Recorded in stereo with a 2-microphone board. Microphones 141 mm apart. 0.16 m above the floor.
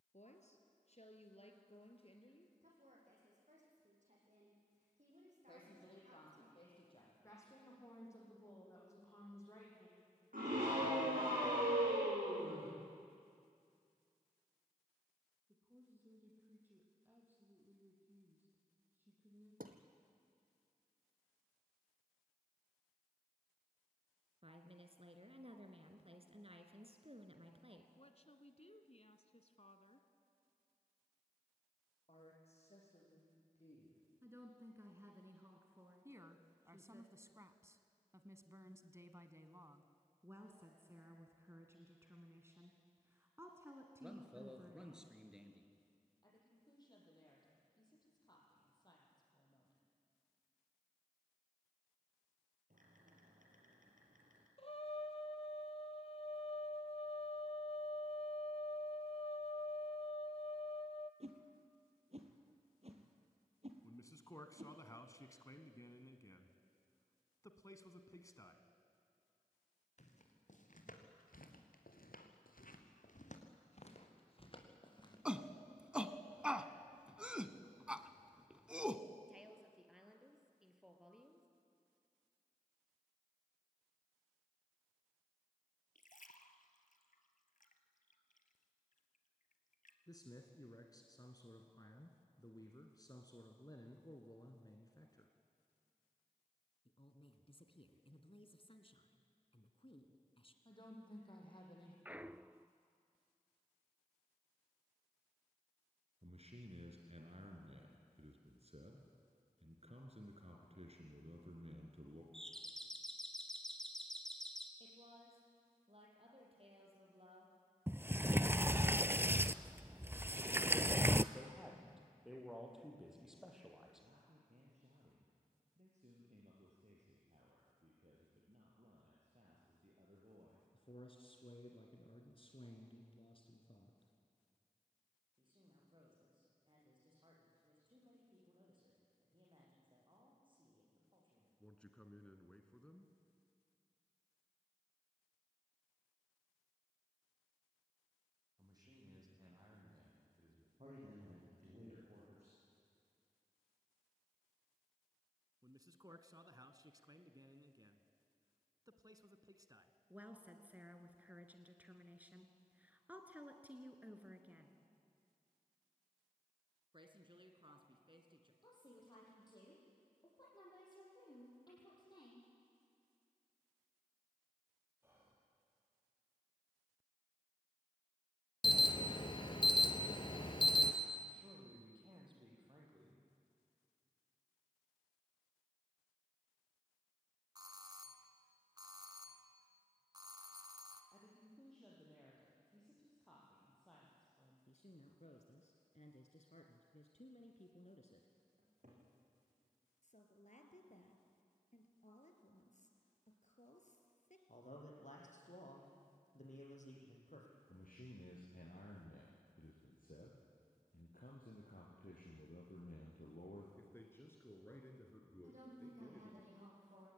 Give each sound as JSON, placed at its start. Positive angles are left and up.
{"t": 0.1, "sound": "a woman speaking", "side_deg": 55, "distance_m": 2.5}
{"t": 2.6, "sound": "a woman speaking", "side_deg": -55, "distance_m": 8.0}
{"t": 5.5, "sound": "a woman speaking", "side_deg": 40, "distance_m": 8.5}
{"t": 7.2, "sound": "a woman speaking", "side_deg": 20, "distance_m": 8.5}
{"t": 10.3, "sound": "a scream", "side_deg": -75, "distance_m": 9.0}
{"t": 15.5, "sound": "a woman speaking", "side_deg": -15, "distance_m": 5.0}
{"t": 19.6, "sound": "a thud", "side_deg": -85, "distance_m": 1.7}
{"t": 24.4, "sound": "a woman speaking", "side_deg": -45, "distance_m": 2.5}
{"t": 28.0, "sound": "a woman speaking", "side_deg": 50, "distance_m": 1.6}
{"t": 32.1, "sound": "a man speaking", "side_deg": 50, "distance_m": 7.0}
{"t": 34.2, "sound": "a woman speaking", "side_deg": -20, "distance_m": 2.5}
{"t": 36.0, "sound": "a woman speaking", "side_deg": -20, "distance_m": 1.3}
{"t": 40.2, "sound": "a woman speaking", "side_deg": -20, "distance_m": 2.0}
{"t": 44.0, "sound": "a man speaking", "side_deg": -5, "distance_m": 3.0}
{"t": 46.2, "sound": "a woman speaking", "side_deg": 30, "distance_m": 6.5}
{"t": 52.7, "sound": "typing on a keyboard", "side_deg": -70, "distance_m": 4.5}
{"t": 54.6, "sound": "a trumpet", "side_deg": 45, "distance_m": 1.1}
{"t": 61.2, "sound": "a whoosh", "side_deg": -50, "distance_m": 2.5}
{"t": 63.8, "sound": "a man speaking", "side_deg": 25, "distance_m": 1.8}
{"t": 70.0, "sound": "footsteps", "side_deg": 55, "distance_m": 4.0}
{"t": 75.2, "sound": "a shout", "side_deg": -5, "distance_m": 1.2}
{"t": 79.3, "sound": "a woman speaking", "side_deg": -5, "distance_m": 3.0}
{"t": 86.0, "sound": "a splash", "side_deg": 70, "distance_m": 1.7}
{"t": 90.1, "sound": "a man speaking", "side_deg": 25, "distance_m": 1.7}
{"t": 96.8, "sound": "a woman speaking", "side_deg": 40, "distance_m": 2.0}
{"t": 100.7, "sound": "a woman speaking", "side_deg": 35, "distance_m": 6.0}
{"t": 102.0, "sound": "a clunk", "side_deg": -10, "distance_m": 0.6}
{"t": 106.2, "sound": "a man speaking", "side_deg": -45, "distance_m": 2.5}
{"t": 112.3, "sound": "a doorbell", "side_deg": 5, "distance_m": 2.5}
{"t": 114.8, "sound": "a woman speaking", "side_deg": -40, "distance_m": 6.5}
{"t": 117.9, "sound": "a sliding door", "side_deg": -15, "distance_m": 0.6}
{"t": 121.3, "sound": "a man speaking", "side_deg": -5, "distance_m": 5.0}
{"t": 124.0, "sound": "a man speaking", "side_deg": -55, "distance_m": 4.5}
{"t": 130.7, "sound": "a man speaking", "side_deg": 40, "distance_m": 3.0}
{"t": 135.4, "sound": "a woman speaking", "side_deg": -35, "distance_m": 9.5}
{"t": 141.6, "sound": "a man speaking", "side_deg": 5, "distance_m": 1.7}
{"t": 148.6, "sound": "a man speaking", "side_deg": -25, "distance_m": 8.0}
{"t": 150.8, "sound": "a man speaking", "side_deg": -50, "distance_m": 8.0}
{"t": 155.6, "sound": "a man speaking", "side_deg": -25, "distance_m": 1.5}
{"t": 160.1, "sound": "a woman speaking", "side_deg": -10, "distance_m": 2.5}
{"t": 166.9, "sound": "a woman speaking", "side_deg": -35, "distance_m": 2.5}
{"t": 168.6, "sound": "a woman speaking", "side_deg": 30, "distance_m": 5.5}
{"t": 175.0, "sound": "whispering", "side_deg": -15, "distance_m": 5.0}
{"t": 178.6, "sound": "an alarm", "side_deg": 35, "distance_m": 1.8}
{"t": 181.3, "sound": "a man speaking", "side_deg": -35, "distance_m": 6.5}
{"t": 187.6, "sound": "a doorbell", "side_deg": -30, "distance_m": 1.8}
{"t": 191.1, "sound": "a woman speaking", "side_deg": 5, "distance_m": 5.5}
{"t": 194.7, "sound": "a woman speaking", "side_deg": 55, "distance_m": 1.9}
{"t": 198.6, "sound": "a cupboard door", "side_deg": -60, "distance_m": 8.0}
{"t": 200.0, "sound": "a woman speaking", "side_deg": 60, "distance_m": 3.5}
{"t": 204.5, "sound": "a man speaking", "side_deg": 60, "distance_m": 5.5}
{"t": 207.7, "sound": "a man speaking", "side_deg": 75, "distance_m": 4.0}
{"t": 213.8, "sound": "a man speaking", "side_deg": 15, "distance_m": 3.0}
{"t": 215.4, "sound": "a woman speaking", "side_deg": -55, "distance_m": 8.0}